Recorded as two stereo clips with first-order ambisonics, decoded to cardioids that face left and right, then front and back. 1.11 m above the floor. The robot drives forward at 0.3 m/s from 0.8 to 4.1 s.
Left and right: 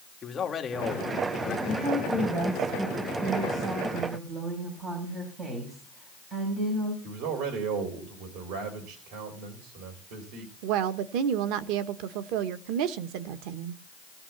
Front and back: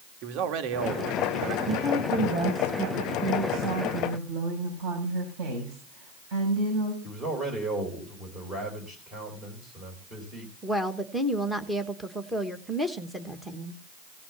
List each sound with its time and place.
0.2 s a man speaking: 160° left, 1.9 m
1.7 s a woman speaking: 145° right, 5 m; by 6.9 s 150° right, 5.5 m
7.0 s a man speaking: 110° right, 4 m
10.6 s a woman speaking: 95° right, 1.2 m